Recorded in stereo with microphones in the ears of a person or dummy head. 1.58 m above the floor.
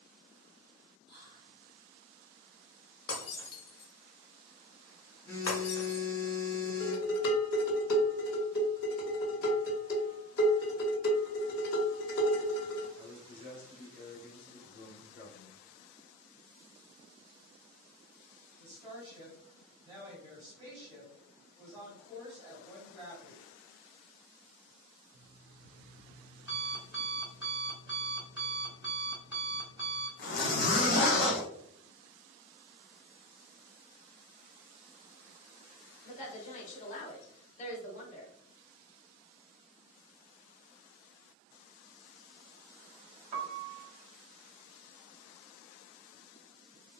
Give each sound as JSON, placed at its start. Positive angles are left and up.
{"t": 1.1, "sound": "whispering", "side_deg": -25, "distance_m": 1.6}
{"t": 3.1, "sound": "breaking glass", "side_deg": 25, "distance_m": 1.4}
{"t": 5.2, "sound": "a phone buzzing", "side_deg": 15, "distance_m": 0.9}
{"t": 6.8, "sound": "dishes clattering", "side_deg": 55, "distance_m": 1.1}
{"t": 13.0, "sound": "a man speaking", "side_deg": 80, "distance_m": 1.4}
{"t": 18.6, "sound": "a woman speaking", "side_deg": -15, "distance_m": 1.6}
{"t": 25.1, "sound": "an alarm clock", "side_deg": -20, "distance_m": 1.9}
{"t": 30.2, "sound": "a zipper", "side_deg": 55, "distance_m": 0.9}
{"t": 36.0, "sound": "a woman speaking", "side_deg": 40, "distance_m": 1.0}
{"t": 43.3, "sound": "a piano", "side_deg": -35, "distance_m": 0.5}